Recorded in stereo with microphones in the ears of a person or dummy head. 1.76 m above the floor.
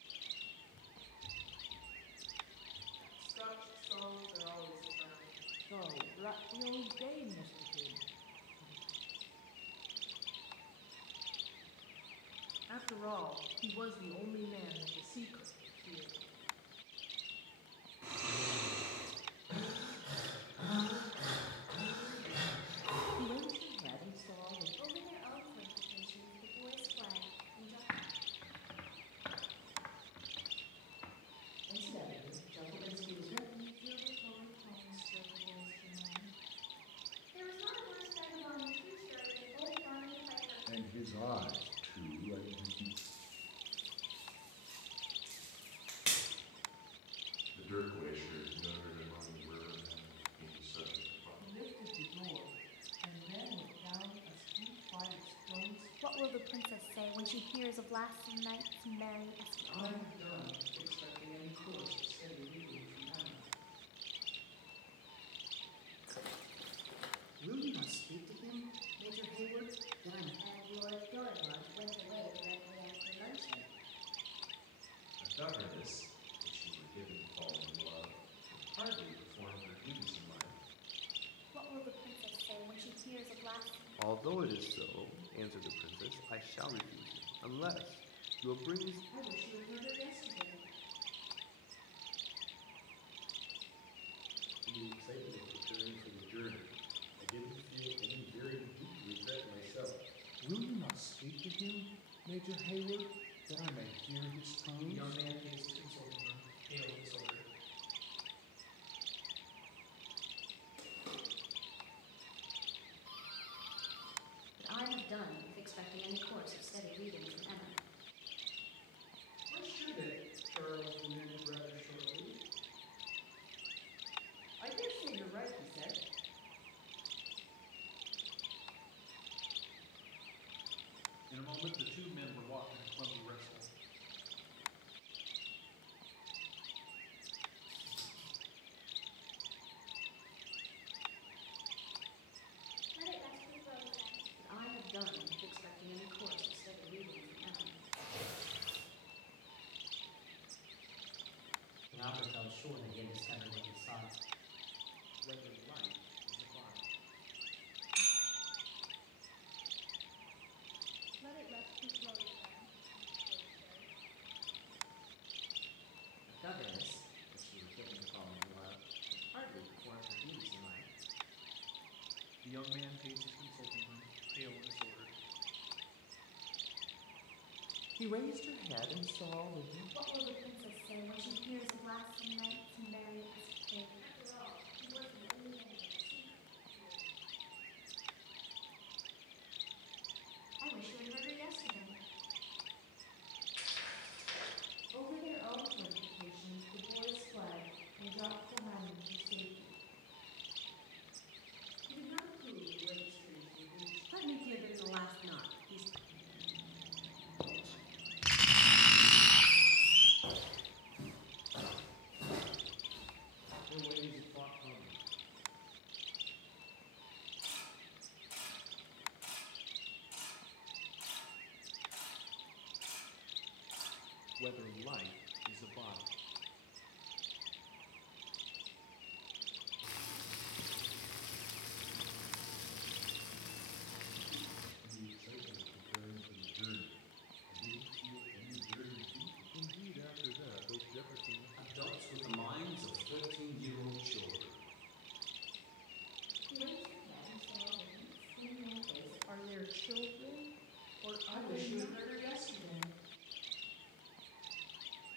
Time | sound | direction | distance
0.7 | running footsteps | 30° left (ahead or behind) | 2.5 m
3.2 | a woman speaking | 75° left (ahead or behind) | 3.5 m
5.7 | a woman speaking | 20° left (ahead or behind) | 0.6 m
12.7 | a woman speaking | 15° left (ahead or behind) | 0.7 m
18.0 | snoring | 15° right (ahead or behind) | 0.6 m
19.5 | breathing | 50° left (ahead or behind) | 2.5 m
23.2 | a woman speaking | 15° left (ahead or behind) | 0.6 m
24.8 | a woman speaking | 50° left (ahead or behind) | 1.4 m
27.9 | typing on a keyboard | 10° left (ahead or behind) | 0.7 m
31.7 | a woman speaking | 35° left (ahead or behind) | 2.5 m
33.5 | a woman speaking | 70° left (ahead or behind) | 1.8 m
37.3 | a woman speaking | 50° left (ahead or behind) | 4 m
40.7 | a man speaking | 30° left (ahead or behind) | 0.8 m
43.0 | a pop | 30° left (ahead or behind) | 2.5 m
47.5 | a man speaking | 25° left (ahead or behind) | 3 m
51.4 | a woman speaking | 20° right (ahead or behind) | 1.1 m
56.0 | a woman speaking | 75° left (ahead or behind) | 0.6 m
59.6 | a woman speaking | 55° left (ahead or behind) | 2.5 m
66.1 | a rattle | 65° left (ahead or behind) | 0.7 m
67.4 | a man speaking | 60° right (ahead or behind) | 0.7 m
70.4 | a woman speaking | 70° right (ahead or behind) | 1.1 m
75.2 | a man speaking | 85° left | 2.5 m
81.5 | a woman speaking | 10° right (ahead or behind) | 1.1 m
84.0 | a man speaking | 80° left | 0.5 m
89.1 | a woman speaking | 25° left (ahead or behind) | 3 m
94.7 | a man speaking | 70° left (ahead or behind) | 1.7 m
100.4 | a man speaking | 15° left (ahead or behind) | 0.7 m
104.8 | a man speaking | 80° left | 2.5 m
110.8 | a drawer | 50° left (ahead or behind) | 1.6 m
113.0 | a doorbell | 55° left (ahead or behind) | 1.8 m
114.6 | a woman speaking | 70° left (ahead or behind) | 1.4 m
119.5 | a woman speaking | 40° left (ahead or behind) | 3 m
124.6 | a man speaking | centre (ahead or behind) | 1.3 m
131.3 | a man speaking | 15° left (ahead or behind) | 1.0 m
137.7 | scissors | 70° left (ahead or behind) | 3 m
142.9 | a woman speaking | 65° left (ahead or behind) | 2 m
144.4 | a woman speaking | 65° left (ahead or behind) | 1.6 m
147.9 | tearing paper | 25° left (ahead or behind) | 3.5 m
151.9 | a man speaking | 25° left (ahead or behind) | 1.5 m
155.2 | a man speaking | 50° left (ahead or behind) | 0.8 m
157.9 | a bell | 5° right (ahead or behind) | 1.7 m
161.2 | a woman speaking | 10° right (ahead or behind) | 0.6 m
166.3 | a man speaking | 80° left | 0.9 m
172.4 | a man speaking | centre (ahead or behind) | 0.6 m
178.0 | a woman speaking | 25° left (ahead or behind) | 0.6 m
179.9 | a woman speaking | 65° left (ahead or behind) | 1.6 m
184.0 | a woman speaking | 45° left (ahead or behind) | 4 m
190.6 | a woman speaking | centre (ahead or behind) | 1.5 m
193.6 | frying | 65° left (ahead or behind) | 4 m
194.9 | a woman speaking | 60° left (ahead or behind) | 1.3 m
201.9 | a woman speaking | 55° left (ahead or behind) | 3 m
204.1 | a woman speaking | 80° right | 0.6 m
205.9 | writing | 5° left (ahead or behind) | 0.5 m
210.2 | footsteps | 50° left (ahead or behind) | 3.5 m
213.7 | a man speaking | 55° left (ahead or behind) | 0.9 m
217.4 | a camera shutter | 45° left (ahead or behind) | 2 m
224.4 | a man speaking | 30° left (ahead or behind) | 0.5 m
229.8 | boiling | 65° left (ahead or behind) | 0.5 m
234.8 | a man speaking | 25° right (ahead or behind) | 1.3 m
239.5 | a man speaking | 60° left (ahead or behind) | 0.6 m
241.6 | a man speaking | 70° left (ahead or behind) | 2.0 m
246.5 | a woman speaking | 80° left | 1.4 m
249.3 | a woman speaking | 15° right (ahead or behind) | 0.9 m
251.3 | a woman speaking | 65° left (ahead or behind) | 3 m